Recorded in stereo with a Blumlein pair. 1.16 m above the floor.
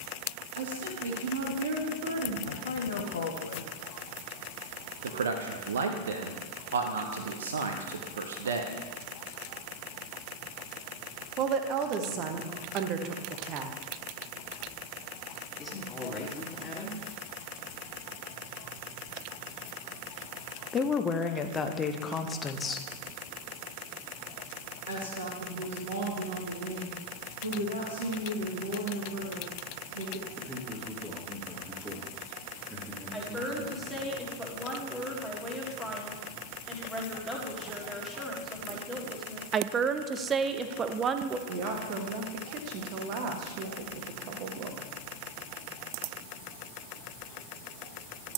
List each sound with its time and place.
0.6 s a woman speaking: 60° right, 1.6 m
2.5 s a man speaking: 65° left, 1.0 m
5.0 s a man speaking: 65° right, 0.6 m
11.4 s a woman speaking: 35° right, 0.9 m
15.6 s a man speaking: 10° left, 2 m
20.7 s a woman speaking: 20° left, 0.7 m
24.9 s a woman speaking: 70° right, 1.6 m
30.4 s a man speaking: 10° right, 1.6 m
33.1 s a woman speaking: 10° right, 1.8 m
39.5 s a woman speaking: 20° right, 0.6 m
41.5 s a woman speaking: 45° right, 1.2 m